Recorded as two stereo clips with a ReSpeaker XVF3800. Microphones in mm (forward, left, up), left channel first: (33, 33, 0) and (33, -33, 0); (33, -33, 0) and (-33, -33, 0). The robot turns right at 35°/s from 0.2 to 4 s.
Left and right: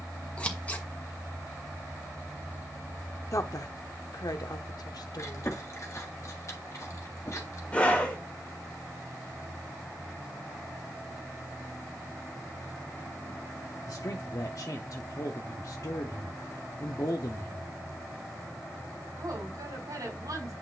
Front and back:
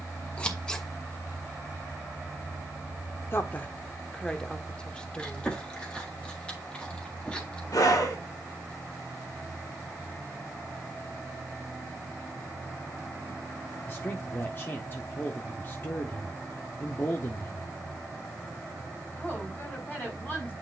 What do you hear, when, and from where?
0.4 s scissors: 50° left, 1.3 m; by 0.8 s 65° left, 1.3 m
3.3 s a woman speaking: 55° left, 0.9 m; by 5.6 s 75° left, 0.9 m
5.2 s chewing: 70° left, 1.6 m
7.7 s a scream: 20° left, 2 m
13.9 s a man speaking: 55° left, 0.7 m
19.2 s a woman speaking: 60° right, 4 m